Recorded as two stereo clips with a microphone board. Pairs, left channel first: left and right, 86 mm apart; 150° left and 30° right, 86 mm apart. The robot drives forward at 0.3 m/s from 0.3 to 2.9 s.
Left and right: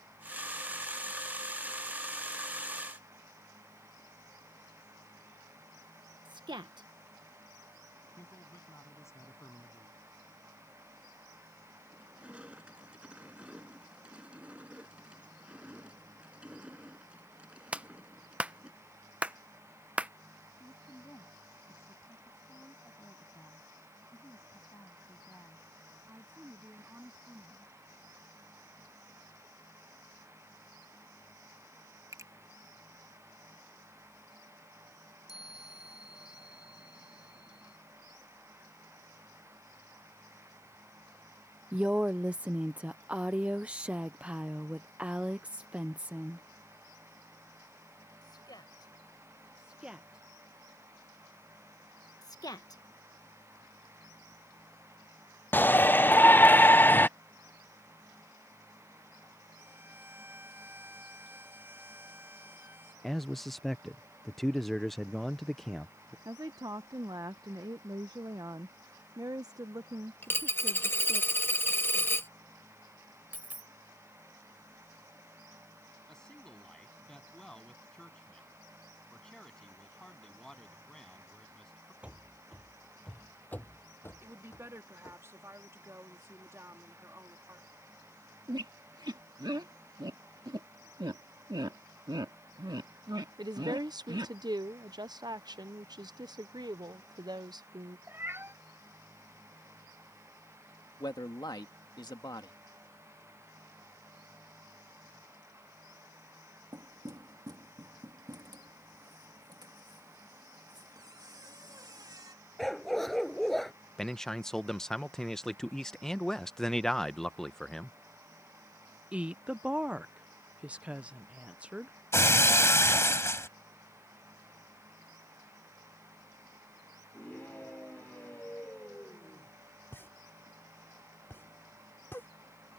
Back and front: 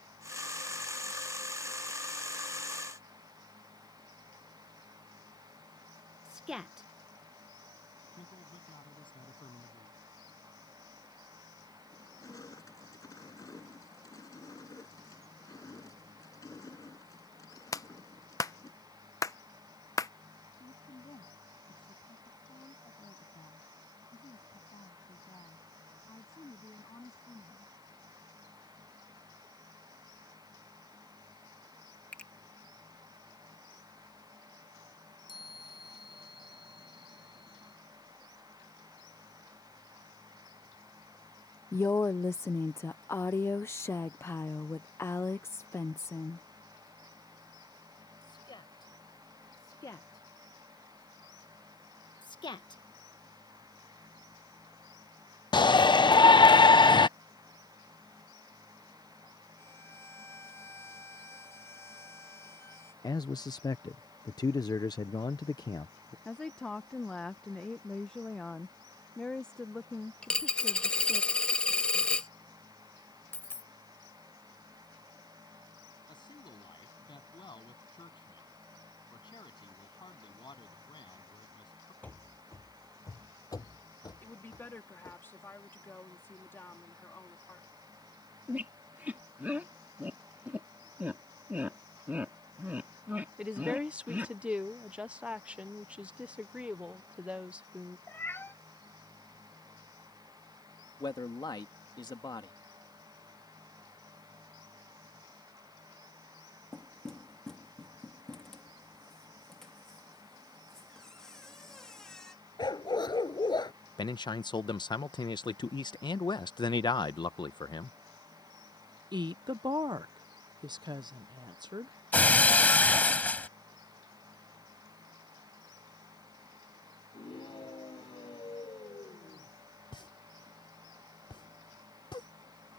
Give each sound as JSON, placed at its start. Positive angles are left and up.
{"t": 6.2, "sound": "a woman speaking", "azimuth_deg": -110}
{"t": 8.2, "sound": "a man speaking", "azimuth_deg": 145}
{"t": 11.9, "sound": "crushing", "azimuth_deg": -165}
{"t": 17.7, "sound": "a clap", "azimuth_deg": -165}
{"t": 20.6, "sound": "a woman speaking", "azimuth_deg": 145}
{"t": 26.1, "sound": "a woman speaking", "azimuth_deg": -160}
{"t": 32.1, "sound": "a finger snap", "azimuth_deg": -135}
{"t": 35.3, "sound": "a chime", "azimuth_deg": 125}
{"t": 41.7, "sound": "a woman speaking", "azimuth_deg": -160}
{"t": 48.2, "sound": "a woman speaking", "azimuth_deg": 125}
{"t": 49.6, "sound": "a woman speaking", "azimuth_deg": -165}
{"t": 52.2, "sound": "a woman speaking", "azimuth_deg": 130}
{"t": 55.5, "sound": "a shout", "azimuth_deg": 155}
{"t": 59.6, "sound": "a violin", "azimuth_deg": -155}
{"t": 63.0, "sound": "a man speaking", "azimuth_deg": 180}
{"t": 66.2, "sound": "a woman speaking", "azimuth_deg": -130}
{"t": 70.2, "sound": "a dropped coin", "azimuth_deg": 85}
{"t": 73.3, "sound": "a dropped coin", "azimuth_deg": -155}
{"t": 76.1, "sound": "a man speaking", "azimuth_deg": 170}
{"t": 82.0, "sound": "running footsteps", "azimuth_deg": -155}
{"t": 84.2, "sound": "a woman speaking", "azimuth_deg": -145}
{"t": 88.5, "sound": "a squeak", "azimuth_deg": -95}
{"t": 93.4, "sound": "a woman speaking", "azimuth_deg": -105}
{"t": 98.1, "sound": "a cat meowing", "azimuth_deg": -150}
{"t": 101.0, "sound": "a man speaking", "azimuth_deg": 120}
{"t": 106.7, "sound": "knocking", "azimuth_deg": -125}
{"t": 112.6, "sound": "a dog barking", "azimuth_deg": 175}
{"t": 114.0, "sound": "a man speaking", "azimuth_deg": 175}
{"t": 119.1, "sound": "a woman speaking", "azimuth_deg": -15}
{"t": 122.1, "sound": "breaking glass", "azimuth_deg": 95}
{"t": 127.1, "sound": "a scream", "azimuth_deg": 160}
{"t": 129.9, "sound": "a pop", "azimuth_deg": 155}